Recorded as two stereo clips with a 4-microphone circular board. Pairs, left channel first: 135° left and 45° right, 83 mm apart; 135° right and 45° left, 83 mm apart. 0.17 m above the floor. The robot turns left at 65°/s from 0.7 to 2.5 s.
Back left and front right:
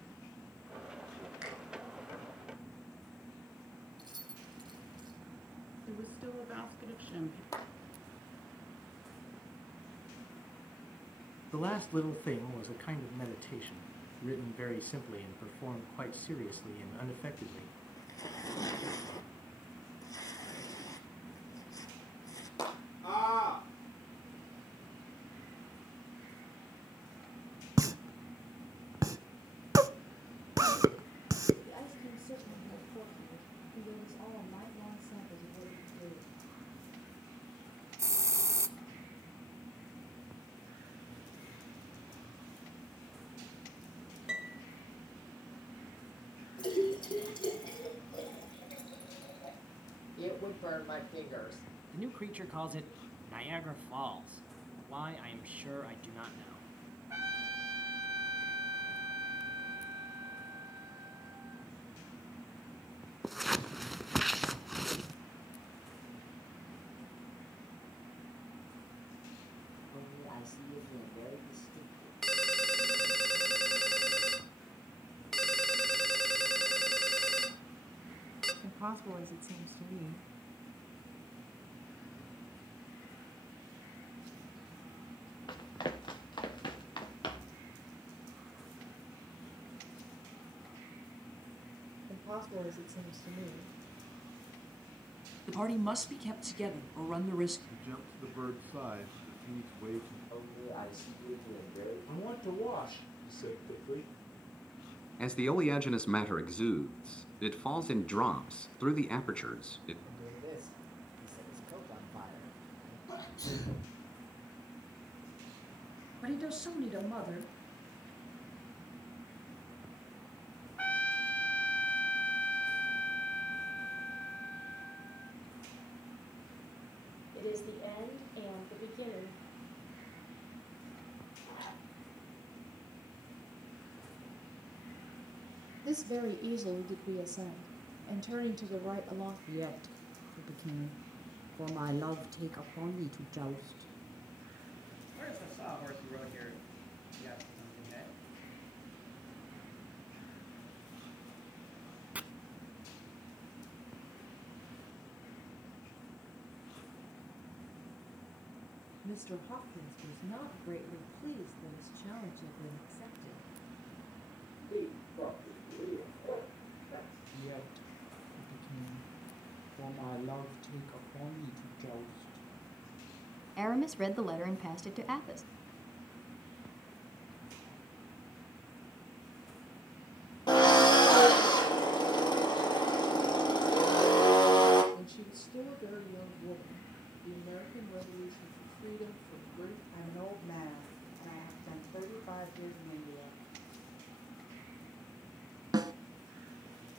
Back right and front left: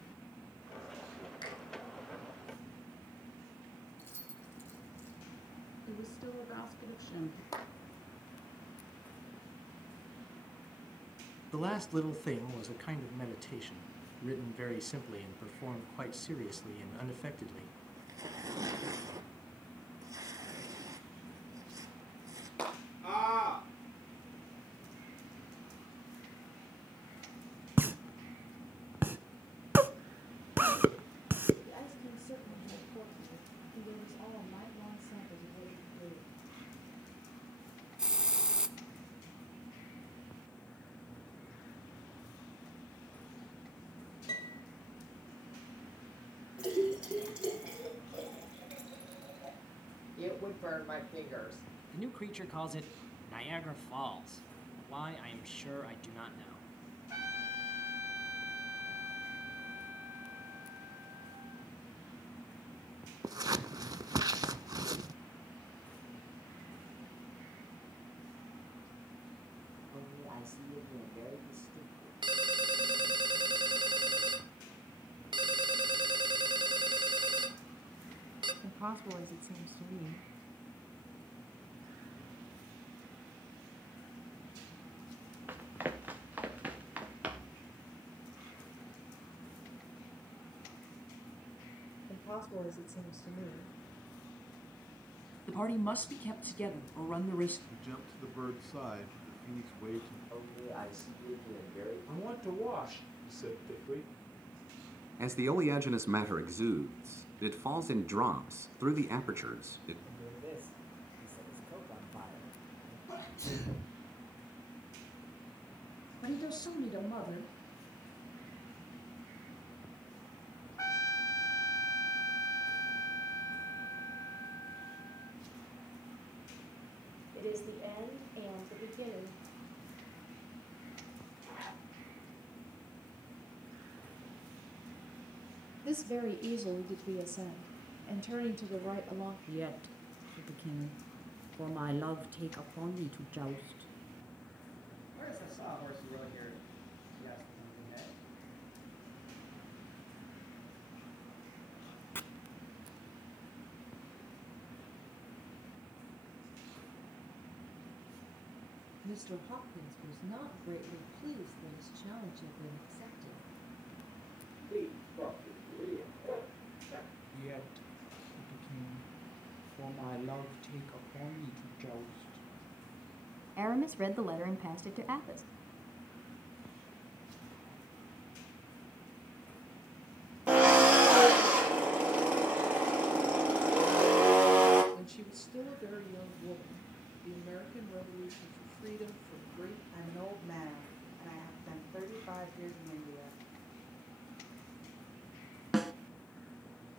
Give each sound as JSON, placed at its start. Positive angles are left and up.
{"t": 1.4, "sound": "a finger snap", "azimuth_deg": -125, "distance_m": 5.0}
{"t": 4.0, "sound": "keys jangling", "azimuth_deg": -70, "distance_m": 3.5}
{"t": 5.9, "sound": "a woman speaking", "azimuth_deg": -110, "distance_m": 1.8}
{"t": 7.5, "sound": "a clap", "azimuth_deg": 180, "distance_m": 3.5}
{"t": 11.5, "sound": "a man speaking", "azimuth_deg": 150, "distance_m": 1.1}
{"t": 18.0, "sound": "tearing paper", "azimuth_deg": 90, "distance_m": 1.2}
{"t": 22.6, "sound": "a scream", "azimuth_deg": 155, "distance_m": 3.5}
{"t": 27.8, "sound": "a pop", "azimuth_deg": -15, "distance_m": 0.6}
{"t": 31.6, "sound": "a woman speaking", "azimuth_deg": 175, "distance_m": 3.5}
{"t": 38.0, "sound": "a hiss", "azimuth_deg": -30, "distance_m": 0.9}
{"t": 44.3, "sound": "a piano", "azimuth_deg": -125, "distance_m": 3.0}
{"t": 46.6, "sound": "a splash", "azimuth_deg": 125, "distance_m": 4.5}
{"t": 50.2, "sound": "a woman speaking", "azimuth_deg": 150, "distance_m": 6.0}
{"t": 51.9, "sound": "a man speaking", "azimuth_deg": -65, "distance_m": 1.0}
{"t": 57.1, "sound": "a trumpet", "azimuth_deg": 0, "distance_m": 3.5}
{"t": 63.2, "sound": "scissors", "azimuth_deg": 45, "distance_m": 0.6}
{"t": 69.9, "sound": "a man speaking", "azimuth_deg": 105, "distance_m": 5.0}
{"t": 72.2, "sound": "a ringtone", "azimuth_deg": 50, "distance_m": 1.1}
{"t": 78.6, "sound": "a woman speaking", "azimuth_deg": -5, "distance_m": 1.3}
{"t": 85.5, "sound": "running footsteps", "azimuth_deg": 110, "distance_m": 1.7}
{"t": 92.1, "sound": "a woman speaking", "azimuth_deg": -80, "distance_m": 3.0}
{"t": 95.5, "sound": "a woman speaking", "azimuth_deg": -130, "distance_m": 1.6}
{"t": 97.7, "sound": "a man speaking", "azimuth_deg": -45, "distance_m": 1.1}
{"t": 100.3, "sound": "a man speaking", "azimuth_deg": 145, "distance_m": 8.0}
{"t": 102.1, "sound": "a man speaking", "azimuth_deg": 135, "distance_m": 7.0}
{"t": 105.2, "sound": "a man speaking", "azimuth_deg": 65, "distance_m": 1.2}
{"t": 110.0, "sound": "a man speaking", "azimuth_deg": -20, "distance_m": 4.0}
{"t": 113.1, "sound": "a sneeze", "azimuth_deg": 175, "distance_m": 5.5}
{"t": 116.2, "sound": "a man speaking", "azimuth_deg": -125, "distance_m": 3.0}
{"t": 120.8, "sound": "a trumpet", "azimuth_deg": -160, "distance_m": 0.5}
{"t": 127.3, "sound": "a woman speaking", "azimuth_deg": 100, "distance_m": 4.5}
{"t": 131.4, "sound": "a zipper", "azimuth_deg": 150, "distance_m": 10.0}
{"t": 135.8, "sound": "a woman speaking", "azimuth_deg": -15, "distance_m": 3.5}
{"t": 139.5, "sound": "a woman speaking", "azimuth_deg": -15, "distance_m": 1.8}
{"t": 145.2, "sound": "a man speaking", "azimuth_deg": -155, "distance_m": 3.0}
{"t": 152.2, "sound": "chopping", "azimuth_deg": -100, "distance_m": 0.7}
{"t": 159.0, "sound": "a woman speaking", "azimuth_deg": 80, "distance_m": 3.0}
{"t": 164.6, "sound": "a man speaking", "azimuth_deg": 140, "distance_m": 8.5}
{"t": 167.3, "sound": "a woman speaking", "azimuth_deg": 150, "distance_m": 3.0}
{"t": 173.6, "sound": "a woman speaking", "azimuth_deg": 50, "distance_m": 1.1}
{"t": 180.5, "sound": "a drill", "azimuth_deg": 120, "distance_m": 5.0}
{"t": 184.9, "sound": "a woman speaking", "azimuth_deg": 145, "distance_m": 3.5}
{"t": 189.9, "sound": "a woman speaking", "azimuth_deg": 140, "distance_m": 7.0}
{"t": 195.7, "sound": "a snare drum", "azimuth_deg": -40, "distance_m": 0.9}